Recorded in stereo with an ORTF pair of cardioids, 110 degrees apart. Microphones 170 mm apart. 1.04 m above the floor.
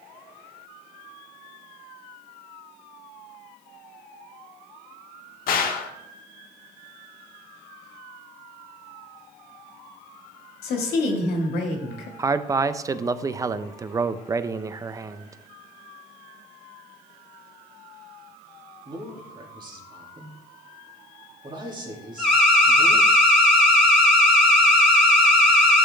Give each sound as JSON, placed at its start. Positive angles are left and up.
{"t": 5.5, "sound": "a gunshot", "azimuth_deg": 60, "distance_m": 1.2}
{"t": 10.6, "sound": "a woman speaking", "azimuth_deg": 70, "distance_m": 1.8}
{"t": 12.2, "sound": "a man speaking", "azimuth_deg": -20, "distance_m": 0.5}
{"t": 18.9, "sound": "a man speaking", "azimuth_deg": -30, "distance_m": 2.5}
{"t": 22.2, "sound": "an alarm", "azimuth_deg": 5, "distance_m": 2.5}